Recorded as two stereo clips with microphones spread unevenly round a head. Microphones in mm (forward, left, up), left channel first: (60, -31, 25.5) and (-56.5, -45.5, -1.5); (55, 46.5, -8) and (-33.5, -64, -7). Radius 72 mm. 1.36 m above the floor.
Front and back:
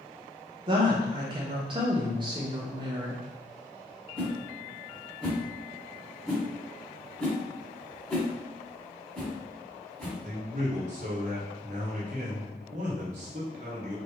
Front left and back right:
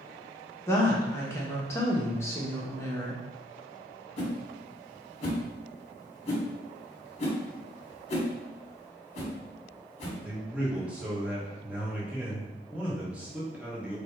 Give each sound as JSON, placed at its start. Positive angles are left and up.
{"t": 0.7, "sound": "a woman speaking", "azimuth_deg": 125, "distance_m": 1.1}
{"t": 4.2, "sound": "a whoosh", "azimuth_deg": 80, "distance_m": 1.3}
{"t": 10.2, "sound": "a man speaking", "azimuth_deg": 150, "distance_m": 1.3}